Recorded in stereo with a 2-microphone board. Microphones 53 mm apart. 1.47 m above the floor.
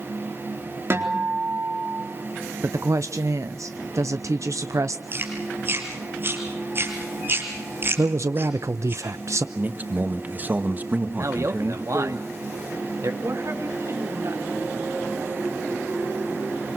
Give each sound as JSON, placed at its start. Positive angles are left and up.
{"t": 0.9, "sound": "a guitar", "side_deg": -50, "distance_m": 4.0}
{"t": 2.6, "sound": "a woman speaking", "side_deg": -65, "distance_m": 0.8}
{"t": 5.1, "sound": "chewing", "side_deg": -45, "distance_m": 5.0}
{"t": 8.0, "sound": "a man speaking", "side_deg": -65, "distance_m": 0.7}
{"t": 9.6, "sound": "a man speaking", "side_deg": -30, "distance_m": 1.7}
{"t": 11.2, "sound": "a man speaking", "side_deg": -70, "distance_m": 2.0}
{"t": 13.2, "sound": "a woman speaking", "side_deg": -65, "distance_m": 5.0}